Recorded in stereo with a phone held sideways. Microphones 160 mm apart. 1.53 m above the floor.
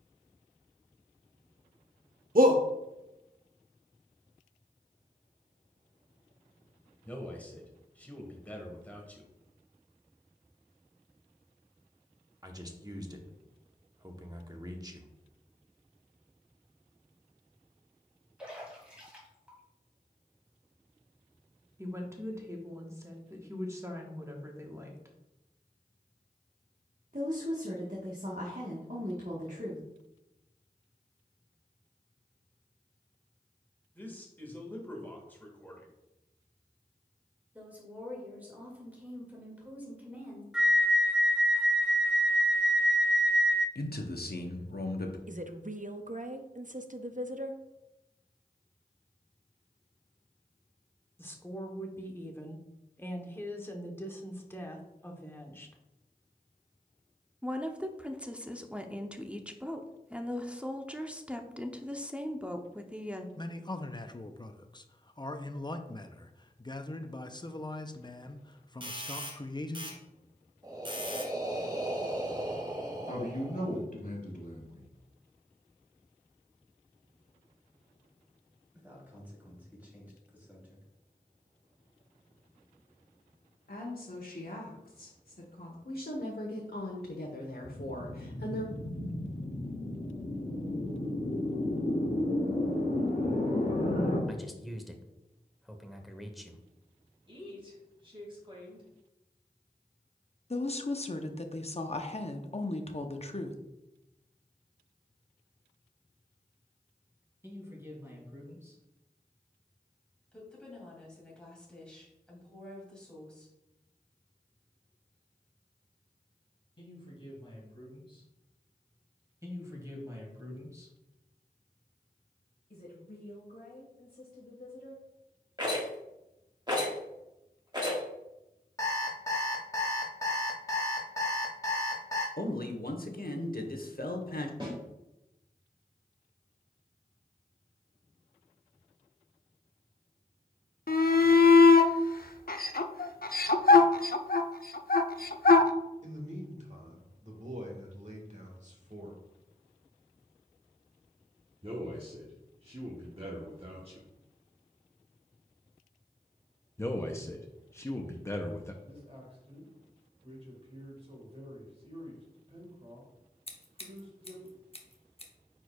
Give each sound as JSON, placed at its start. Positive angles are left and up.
{"t": 2.4, "sound": "a shout", "side_deg": -60, "distance_m": 0.6}
{"t": 7.0, "sound": "a man speaking", "side_deg": 10, "distance_m": 1.4}
{"t": 12.4, "sound": "a man speaking", "side_deg": -25, "distance_m": 0.9}
{"t": 18.4, "sound": "a splash", "side_deg": -5, "distance_m": 2.5}
{"t": 21.8, "sound": "a woman speaking", "side_deg": -20, "distance_m": 1.1}
{"t": 27.1, "sound": "a woman speaking", "side_deg": -55, "distance_m": 1.2}
{"t": 34.0, "sound": "a man speaking", "side_deg": 10, "distance_m": 1.7}
{"t": 37.5, "sound": "a woman speaking", "side_deg": -10, "distance_m": 2.0}
{"t": 40.5, "sound": "a flute", "side_deg": -5, "distance_m": 0.5}
{"t": 43.8, "sound": "a man speaking", "side_deg": 70, "distance_m": 0.8}
{"t": 45.3, "sound": "a woman speaking", "side_deg": -50, "distance_m": 0.6}
{"t": 51.2, "sound": "a woman speaking", "side_deg": 15, "distance_m": 0.9}
{"t": 57.4, "sound": "a woman speaking", "side_deg": -10, "distance_m": 0.6}
{"t": 63.4, "sound": "a man speaking", "side_deg": 25, "distance_m": 0.5}
{"t": 68.8, "sound": "a doorbell", "side_deg": -35, "distance_m": 1.3}
{"t": 70.6, "sound": "breathing", "side_deg": -25, "distance_m": 1.0}
{"t": 73.1, "sound": "a man speaking", "side_deg": 60, "distance_m": 1.9}
{"t": 78.7, "sound": "a man speaking", "side_deg": -10, "distance_m": 3.0}
{"t": 83.7, "sound": "a woman speaking", "side_deg": 70, "distance_m": 1.1}
{"t": 85.8, "sound": "a woman speaking", "side_deg": 75, "distance_m": 0.9}
{"t": 87.6, "sound": "a whoosh", "side_deg": 55, "distance_m": 2.0}
{"t": 94.3, "sound": "a man speaking", "side_deg": 0, "distance_m": 0.9}
{"t": 97.3, "sound": "a woman speaking", "side_deg": -35, "distance_m": 2.0}
{"t": 100.5, "sound": "a woman speaking", "side_deg": 40, "distance_m": 0.7}
{"t": 107.4, "sound": "a man speaking", "side_deg": -15, "distance_m": 2.5}
{"t": 110.3, "sound": "a woman speaking", "side_deg": 5, "distance_m": 2.5}
{"t": 116.8, "sound": "a man speaking", "side_deg": 30, "distance_m": 2.5}
{"t": 119.4, "sound": "a man speaking", "side_deg": -20, "distance_m": 1.8}
{"t": 122.7, "sound": "a woman speaking", "side_deg": 55, "distance_m": 1.5}
{"t": 125.6, "sound": "a rattle", "side_deg": -25, "distance_m": 1.5}
{"t": 128.8, "sound": "an alarm clock", "side_deg": 20, "distance_m": 1.5}
{"t": 132.4, "sound": "a man speaking", "side_deg": 65, "distance_m": 0.9}
{"t": 134.6, "sound": "a snare drum", "side_deg": -30, "distance_m": 3.0}
{"t": 140.9, "sound": "a shout", "side_deg": 65, "distance_m": 0.5}
{"t": 146.0, "sound": "a man speaking", "side_deg": -50, "distance_m": 1.5}
{"t": 151.6, "sound": "a man speaking", "side_deg": -35, "distance_m": 1.0}
{"t": 156.8, "sound": "a man speaking", "side_deg": 15, "distance_m": 0.5}
{"t": 158.8, "sound": "a man speaking", "side_deg": -40, "distance_m": 1.7}
{"t": 163.5, "sound": "scissors", "side_deg": 35, "distance_m": 0.9}